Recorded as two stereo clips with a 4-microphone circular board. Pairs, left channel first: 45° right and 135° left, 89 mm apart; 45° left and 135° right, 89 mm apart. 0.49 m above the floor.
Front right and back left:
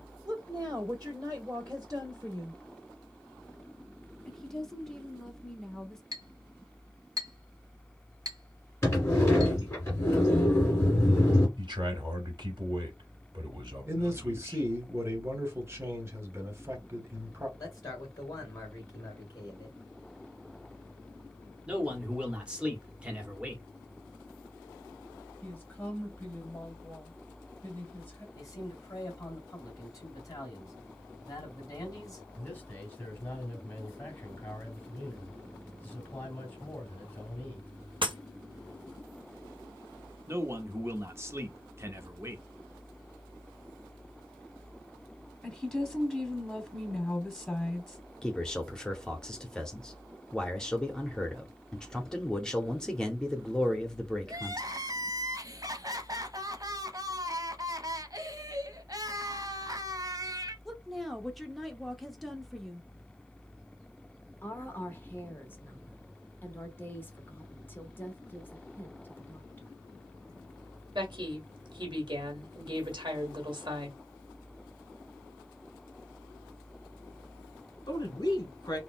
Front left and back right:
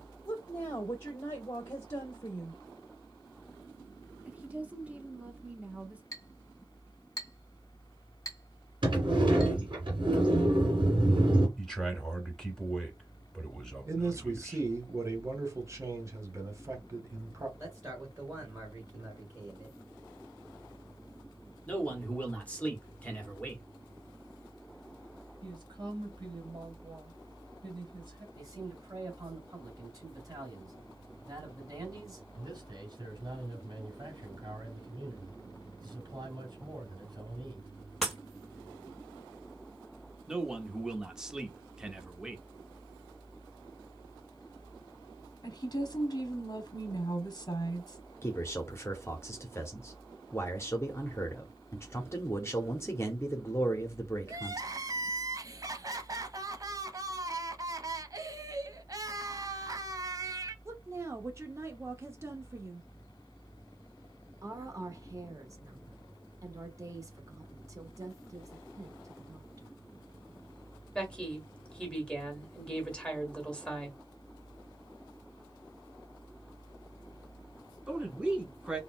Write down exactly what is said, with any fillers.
Look now what your Nightwalk has done for you. And he doesn't even love me now. This... He tried hard to keep awake, but it was up. In this we see what a wonderful change has been effected in pro- Let's start with the one, Marviki Marviki. No one who will not sleep can ever wake. He has come, repeated Magua, hitting his head. They seem to prey upon the public in two battalions. That of the dandies. At this stage, there is not enough manufacturing power in the community to supply much more than its own need. No one who will not sleep can ever wake. And he doesn't even love me now, besides. Keepers shall prefer foxes to pheasants. Wireless shall be unheard of, and Trumpton Wood shall once again be the glory of the brake hunt. Look now what your Nightwalk has done for you. Are our hairs numbered, and our days forgotten, till death gives a hint to the doctor? Becky, he began, and gave a tired little sigh. So did we, cried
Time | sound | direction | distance
0.3 | a woman speaking | 95° left | 1.7 m
4.2 | a woman speaking | 115° right | 0.8 m
6.1 | a clink | 90° left | 1.3 m
8.8 | a sliding door | 105° right | 2 m
11.6 | a man speaking | 130° left | 2 m
13.8 | a man speaking | 175° right | 1.3 m
17.6 | a man speaking | 90° right | 2 m
21.7 | a man speaking | 80° left | 1.3 m
25.4 | a woman speaking | 115° right | 2 m
28.4 | a man speaking | 90° right | 2.5 m
32.4 | a man speaking | 110° right | 2.5 m
38.0 | breaking glass | 135° left | 1.3 m
40.3 | a man speaking | 150° left | 0.8 m
45.4 | a woman speaking | 40° left | 1.0 m
48.2 | a man speaking | 25° left | 0.8 m
54.3 | crying | straight behind | 0.6 m
60.6 | a woman speaking | 135° right | 0.8 m
64.4 | a woman speaking | 105° right | 1.1 m
71.0 | a woman speaking | 125° left | 1.7 m
77.9 | a woman speaking | 65° right | 1.6 m